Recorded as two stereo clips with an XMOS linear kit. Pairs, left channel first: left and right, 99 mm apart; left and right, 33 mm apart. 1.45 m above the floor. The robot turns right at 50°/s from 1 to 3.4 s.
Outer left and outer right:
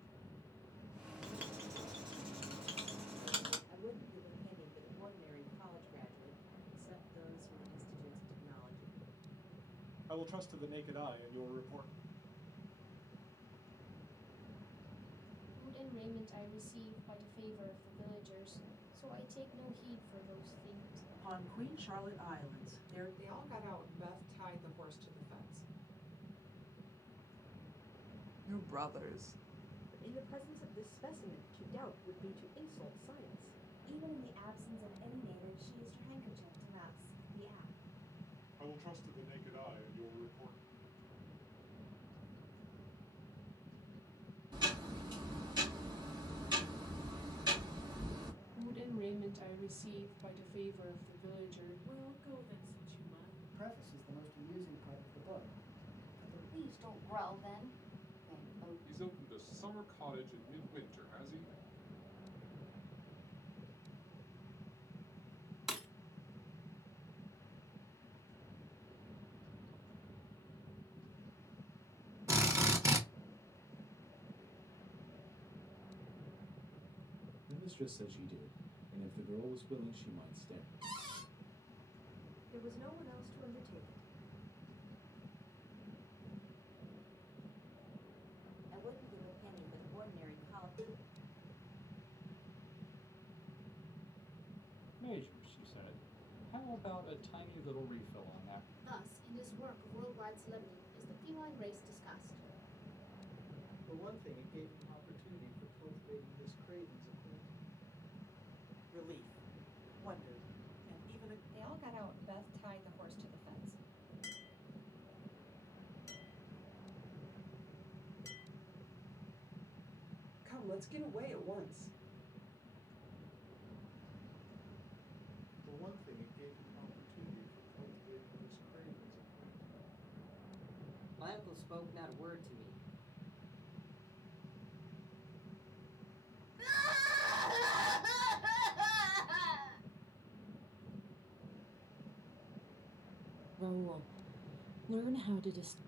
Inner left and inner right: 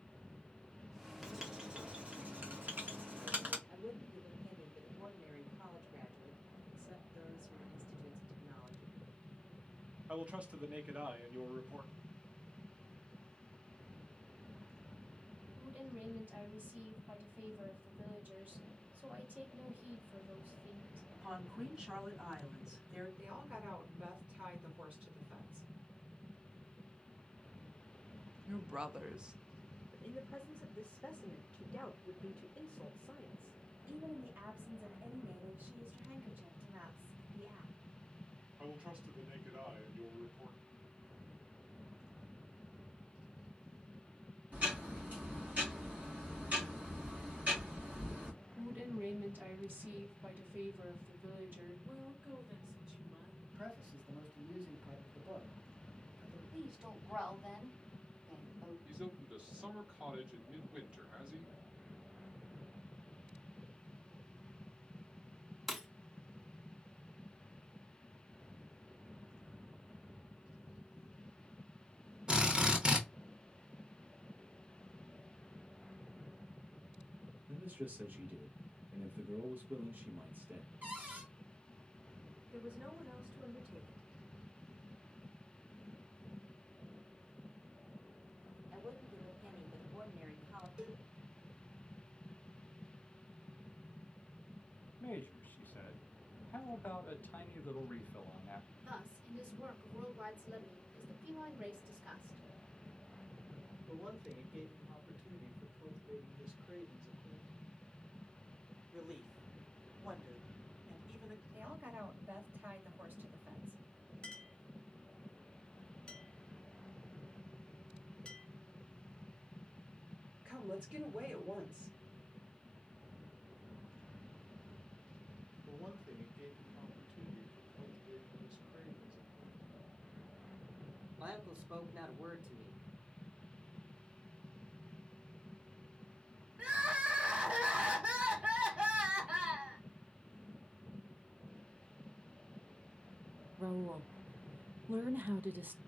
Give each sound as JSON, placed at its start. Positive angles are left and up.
{"t": 1.2, "sound": "writing", "side_deg": -5, "distance_m": 0.9}
{"t": 3.7, "sound": "a woman speaking", "side_deg": -40, "distance_m": 2.0}
{"t": 10.1, "sound": "a man speaking", "side_deg": -45, "distance_m": 0.7}
{"t": 15.6, "sound": "a woman speaking", "side_deg": -55, "distance_m": 1.9}
{"t": 21.1, "sound": "a woman speaking", "side_deg": -15, "distance_m": 2.5}
{"t": 23.2, "sound": "a woman speaking", "side_deg": -45, "distance_m": 2.5}
{"t": 28.5, "sound": "a woman speaking", "side_deg": -30, "distance_m": 0.5}
{"t": 29.9, "sound": "a woman speaking", "side_deg": 20, "distance_m": 0.6}
{"t": 33.9, "sound": "a woman speaking", "side_deg": -70, "distance_m": 1.0}
{"t": 38.6, "sound": "a man speaking", "side_deg": -35, "distance_m": 2.0}
{"t": 44.5, "sound": "ticking", "side_deg": -50, "distance_m": 2.5}
{"t": 48.6, "sound": "a woman speaking", "side_deg": -75, "distance_m": 1.0}
{"t": 51.9, "sound": "a woman speaking", "side_deg": -25, "distance_m": 2.0}
{"t": 53.4, "sound": "a man speaking", "side_deg": -45, "distance_m": 3.0}
{"t": 56.5, "sound": "a woman speaking", "side_deg": -25, "distance_m": 2.5}
{"t": 58.8, "sound": "a man speaking", "side_deg": -30, "distance_m": 1.6}
{"t": 65.7, "sound": "breaking glass", "side_deg": -5, "distance_m": 0.8}
{"t": 72.3, "sound": "a drill", "side_deg": -30, "distance_m": 0.8}
{"t": 77.5, "sound": "a man speaking", "side_deg": -60, "distance_m": 0.8}
{"t": 80.8, "sound": "a cupboard door", "side_deg": -55, "distance_m": 1.9}
{"t": 82.5, "sound": "a woman speaking", "side_deg": -50, "distance_m": 2.5}
{"t": 88.7, "sound": "a woman speaking", "side_deg": -30, "distance_m": 1.5}
{"t": 90.8, "sound": "a cowbell", "side_deg": -25, "distance_m": 1.2}
{"t": 95.0, "sound": "a man speaking", "side_deg": 65, "distance_m": 0.6}
{"t": 98.8, "sound": "a woman speaking", "side_deg": -45, "distance_m": 2.5}
{"t": 103.9, "sound": "a man speaking", "side_deg": -30, "distance_m": 2.5}
{"t": 108.9, "sound": "a man speaking", "side_deg": -20, "distance_m": 1.3}
{"t": 111.5, "sound": "a woman speaking", "side_deg": -70, "distance_m": 1.1}
{"t": 114.2, "sound": "a clink", "side_deg": 30, "distance_m": 0.6}
{"t": 120.5, "sound": "a woman speaking", "side_deg": -30, "distance_m": 2.5}
{"t": 125.7, "sound": "a man speaking", "side_deg": -25, "distance_m": 1.9}
{"t": 131.2, "sound": "a man speaking", "side_deg": -50, "distance_m": 1.0}
{"t": 136.6, "sound": "crying", "side_deg": -45, "distance_m": 1.0}
{"t": 143.6, "sound": "a woman speaking", "side_deg": -75, "distance_m": 0.5}